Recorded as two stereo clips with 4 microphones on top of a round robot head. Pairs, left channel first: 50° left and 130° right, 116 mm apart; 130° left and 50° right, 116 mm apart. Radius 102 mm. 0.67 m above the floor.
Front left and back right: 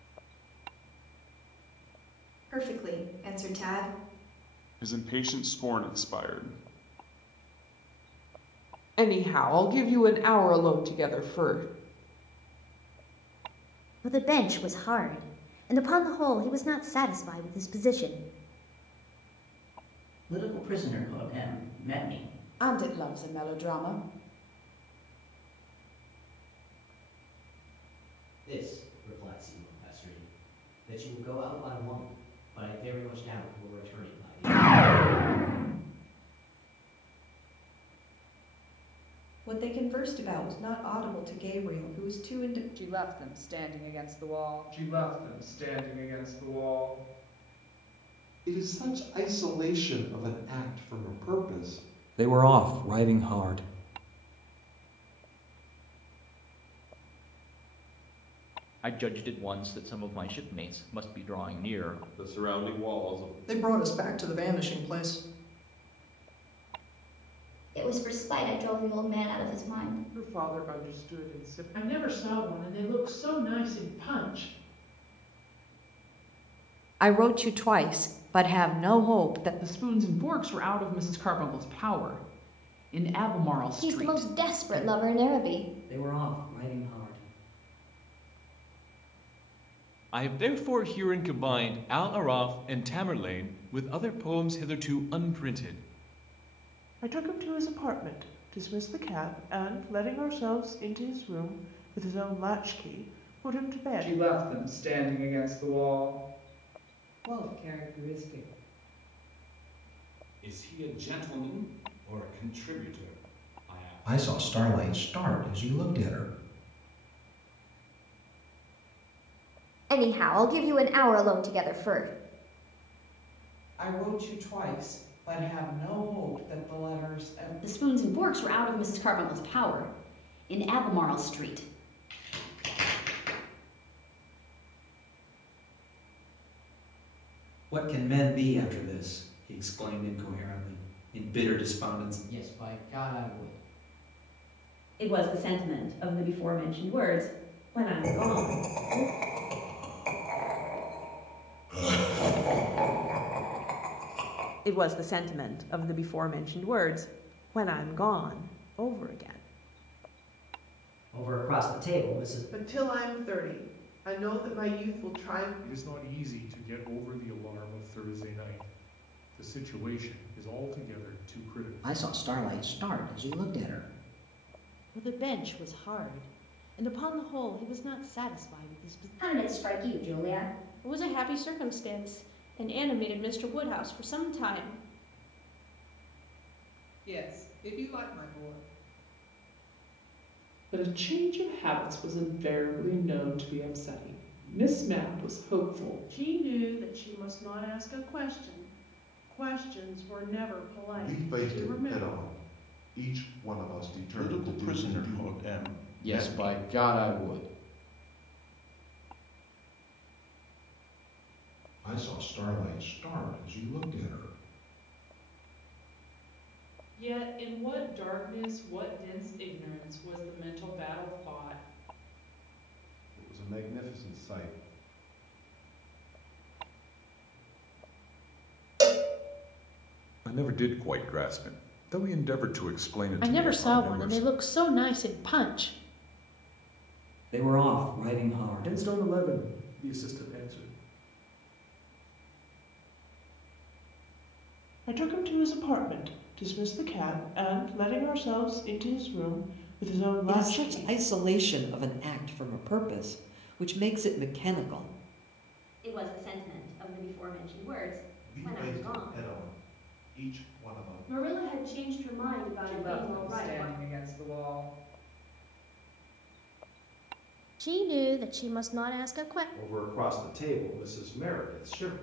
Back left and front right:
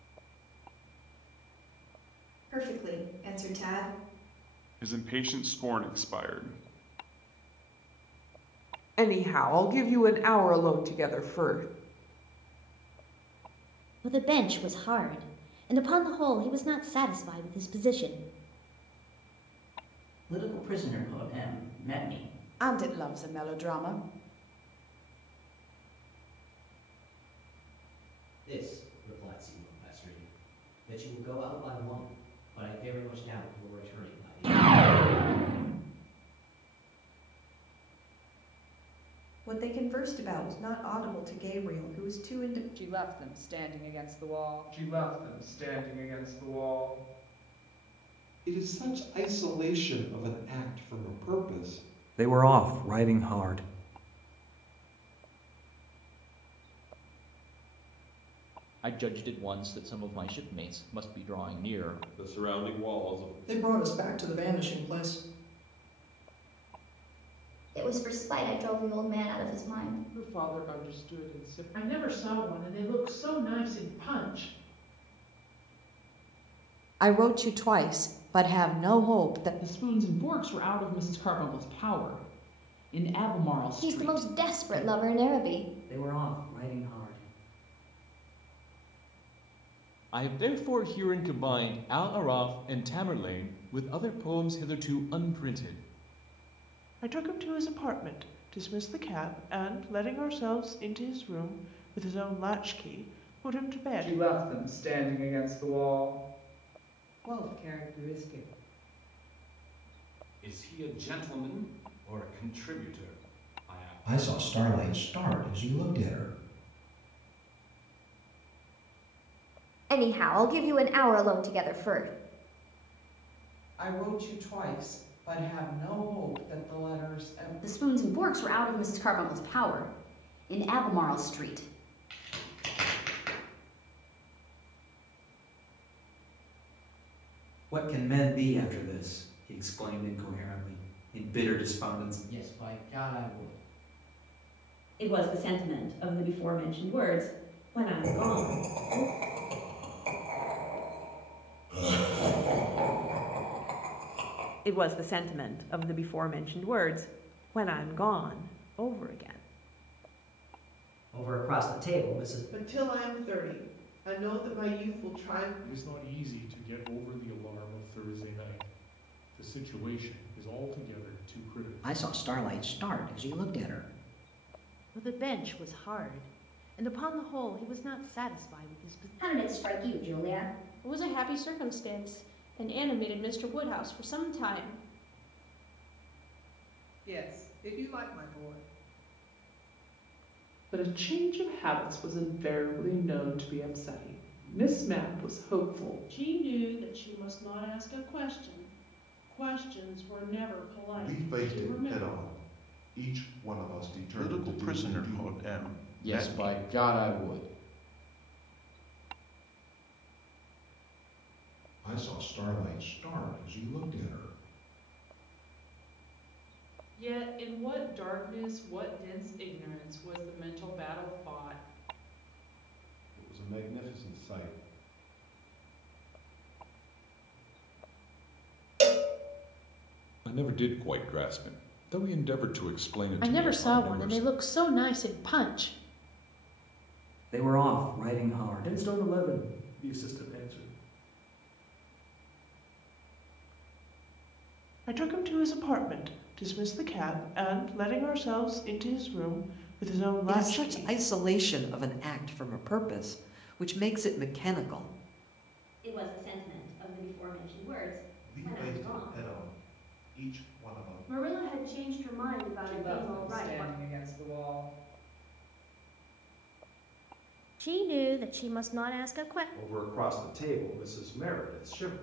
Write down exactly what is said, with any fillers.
Perfectly, answered Tad. His impatient scorn expired. Anyhow, I'll give you an hour alone together first. But the bench was hard, and upon the whole he was not satisfied with his position. Political prisoner called M met me. And it loves a melodrama. This, replied Seymour Western, that you will go out on one, but I very much doubt you will return without leave. What they conversed about was not audible to Gabriel, who was too into- She left them standing against the wall. She left them standing against the wall. It is such isolation of an act from a purpose. They were off, riding hard. I judged at once that some of my shipmates must be drawing near the surrounding walls of... They brought us back to the vanishing place. It was for spite I drove the old man out of his mind. Her father understood and said, I never saw one, and they look so nice in Punch. I wrote you twice, but have no hope that the spoons and forks were out of Missus Carbuncle's power. In Albemarle Street. He's the most desperate lover in Araby. They were off, riding hard. I have therefore herein combined Al-Araf and Tamerlane with other poems hitherto unprinted. I took him to his apartment, dismissed the cab, and, letting ourselves into his room with his own latchkey, put him to bed. She left them standing against the wall. Quite characteristic. Is he a gentleman or a contributor? I, I saw Starlight start as he looked at her. Anyhow, I'll give you an hour alone together first. I wrote you twice, but have no hope that the letters... Ever... The spoons and forks were out of Missus Carbuncle's power. In Albemarle Street. What can men be after this? He exclaimed incoherently, in bitter despondency. Yes, by God I would. It was the sentiment of the before-mentioned words, when I was gone. It was the sentiment of the before-mentioned words, when I'm gone, over again. Over across the table, Missus Until I am thirty, I know that my youth will triumph. It is not easy to get over the alarm of Thursday night. The situation is altogether too critical. I saw Starlight start as he looked at her. But the bench was hard, and upon the whole he was not satisfied with his position. How did it strike you, Julia? It was a happy circumstance, and animated Mister Woodhouse for some time. Yes, if you like, my boy. But a change of habits was invariably known to be upsetting. Miss Mapp was hopeful. She knew that she must not ask a question. Questions were never polite. We faced it head on. Each one of us determined to do prisoner called M. Yes, by God I would. I saw Starlight start as he looked at her. Yet in what darkness, what dense ignorance was the mental battle fought? It was a magnificent sight. I never did quite grasp it, though he endeavored to explain it to me. I never saw one, and they look so nice in Punch. They were off, riding hard. In Stone eleven, the assistant answered. I took him to his apartment, dismissed the cab, and, letting ourselves into his room with his own latchkey. It is such isolation of an act from a purpose, which makes it mechanical. It was the sentiment of the before-mentioned words, we when I was gone. Head on. Each one of them. Marilla had changed her mind about it being all right. Standing against the wall. She knew that she must not ask a question. Over across the table, Missus Meredith shivered.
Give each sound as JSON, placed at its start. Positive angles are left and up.
{"t": 2.5, "sound": "a woman speaking", "azimuth_deg": -50, "distance_m": 2.5}
{"t": 4.8, "sound": "a man speaking", "azimuth_deg": 25, "distance_m": 0.7}
{"t": 9.0, "sound": "a woman speaking", "azimuth_deg": 75, "distance_m": 0.7}
{"t": 14.0, "sound": "a woman speaking", "azimuth_deg": -15, "distance_m": 0.7}
{"t": 20.3, "sound": "a man speaking", "azimuth_deg": 65, "distance_m": 4.0}
{"t": 22.6, "sound": "a woman speaking", "azimuth_deg": 35, "distance_m": 1.1}
{"t": 28.5, "sound": "a man speaking", "azimuth_deg": 105, "distance_m": 3.0}
{"t": 34.4, "sound": "a whoosh", "azimuth_deg": -20, "distance_m": 0.6}
{"t": 39.5, "sound": "a woman speaking", "azimuth_deg": 75, "distance_m": 1.5}
{"t": 42.8, "sound": "a woman speaking", "azimuth_deg": -85, "distance_m": 0.8}
{"t": 44.7, "sound": "a woman speaking", "azimuth_deg": 55, "distance_m": 3.5}
{"t": 48.5, "sound": "a man speaking", "azimuth_deg": -75, "distance_m": 1.7}
{"t": 52.2, "sound": "a man speaking", "azimuth_deg": -115, "distance_m": 0.6}
{"t": 58.8, "sound": "a man speaking", "azimuth_deg": -25, "distance_m": 0.6}
{"t": 62.2, "sound": "a man speaking", "azimuth_deg": 100, "distance_m": 1.2}
{"t": 63.5, "sound": "a woman speaking", "azimuth_deg": -40, "distance_m": 1.9}
{"t": 67.8, "sound": "a woman speaking", "azimuth_deg": 20, "distance_m": 2.5}
{"t": 70.2, "sound": "a woman speaking", "azimuth_deg": 165, "distance_m": 1.2}
{"t": 71.7, "sound": "a woman speaking", "azimuth_deg": 65, "distance_m": 3.0}
{"t": 77.0, "sound": "a woman speaking", "azimuth_deg": -60, "distance_m": 0.7}
{"t": 79.6, "sound": "a woman speaking", "azimuth_deg": 145, "distance_m": 0.8}
{"t": 83.8, "sound": "a woman speaking", "azimuth_deg": -90, "distance_m": 0.9}
{"t": 85.9, "sound": "a man speaking", "azimuth_deg": 60, "distance_m": 2.5}
{"t": 90.1, "sound": "a man speaking", "azimuth_deg": 135, "distance_m": 0.7}
{"t": 97.0, "sound": "a woman speaking", "azimuth_deg": -125, "distance_m": 0.8}
{"t": 104.0, "sound": "a woman speaking", "azimuth_deg": -120, "distance_m": 1.9}
{"t": 107.3, "sound": "a man speaking", "azimuth_deg": -140, "distance_m": 2.0}
{"t": 110.4, "sound": "a man speaking", "azimuth_deg": -130, "distance_m": 2.0}
{"t": 114.0, "sound": "a man speaking", "azimuth_deg": -45, "distance_m": 3.0}
{"t": 119.9, "sound": "a woman speaking", "azimuth_deg": -95, "distance_m": 0.8}
{"t": 123.8, "sound": "a woman speaking", "azimuth_deg": 80, "distance_m": 3.5}
{"t": 127.6, "sound": "a woman speaking", "azimuth_deg": 70, "distance_m": 1.3}
{"t": 132.1, "sound": "a crack", "azimuth_deg": 40, "distance_m": 3.0}
{"t": 137.7, "sound": "a man speaking", "azimuth_deg": 60, "distance_m": 2.5}
{"t": 142.3, "sound": "a man speaking", "azimuth_deg": 100, "distance_m": 3.5}
{"t": 145.0, "sound": "a woman speaking", "azimuth_deg": 95, "distance_m": 3.5}
{"t": 148.0, "sound": "laughter", "azimuth_deg": -35, "distance_m": 1.7}
{"t": 154.7, "sound": "a woman speaking", "azimuth_deg": 75, "distance_m": 0.6}
{"t": 161.1, "sound": "a man speaking", "azimuth_deg": 45, "distance_m": 3.5}
{"t": 162.5, "sound": "a woman speaking", "azimuth_deg": -35, "distance_m": 1.9}
{"t": 165.6, "sound": "a man speaking", "azimuth_deg": 100, "distance_m": 1.3}
{"t": 171.8, "sound": "a man speaking", "azimuth_deg": -150, "distance_m": 1.2}
{"t": 174.9, "sound": "a woman speaking", "azimuth_deg": 55, "distance_m": 0.8}
{"t": 179.2, "sound": "a woman speaking", "azimuth_deg": 90, "distance_m": 4.0}
{"t": 180.8, "sound": "a woman speaking", "azimuth_deg": 85, "distance_m": 0.9}
{"t": 187.1, "sound": "a woman speaking", "azimuth_deg": 20, "distance_m": 1.6}
{"t": 190.7, "sound": "a woman speaking", "azimuth_deg": -125, "distance_m": 1.8}
{"t": 196.1, "sound": "a woman speaking", "azimuth_deg": 115, "distance_m": 1.6}
{"t": 200.9, "sound": "a man speaking", "azimuth_deg": 0, "distance_m": 1.7}
{"t": 204.2, "sound": "a man speaking", "azimuth_deg": 40, "distance_m": 1.0}
{"t": 206.0, "sound": "a man speaking", "azimuth_deg": 85, "distance_m": 1.0}
{"t": 211.8, "sound": "a man speaking", "azimuth_deg": 90, "distance_m": 3.0}
{"t": 217.0, "sound": "a woman speaking", "azimuth_deg": 35, "distance_m": 2.0}
{"t": 223.2, "sound": "a man speaking", "azimuth_deg": -75, "distance_m": 1.5}
{"t": 228.8, "sound": "a cowbell", "azimuth_deg": -75, "distance_m": 0.8}
{"t": 230.2, "sound": "a man speaking", "azimuth_deg": 105, "distance_m": 0.7}
{"t": 233.2, "sound": "a woman speaking", "azimuth_deg": 85, "distance_m": 0.7}
{"t": 237.3, "sound": "a man speaking", "azimuth_deg": -120, "distance_m": 1.5}
{"t": 238.6, "sound": "a man speaking", "azimuth_deg": -175, "distance_m": 1.3}
{"t": 244.9, "sound": "a woman speaking", "azimuth_deg": 40, "distance_m": 1.1}
{"t": 250.3, "sound": "a man speaking", "azimuth_deg": -140, "distance_m": 0.9}
{"t": 255.8, "sound": "a woman speaking", "azimuth_deg": -50, "distance_m": 2.5}
{"t": 258.2, "sound": "a man speaking", "azimuth_deg": 75, "distance_m": 4.0}
{"t": 261.1, "sound": "a woman speaking", "azimuth_deg": 25, "distance_m": 2.5}
{"t": 262.7, "sound": "a woman speaking", "azimuth_deg": -25, "distance_m": 1.9}
{"t": 267.6, "sound": "a woman speaking", "azimuth_deg": -105, "distance_m": 0.5}
{"t": 269.6, "sound": "a man speaking", "azimuth_deg": 70, "distance_m": 4.0}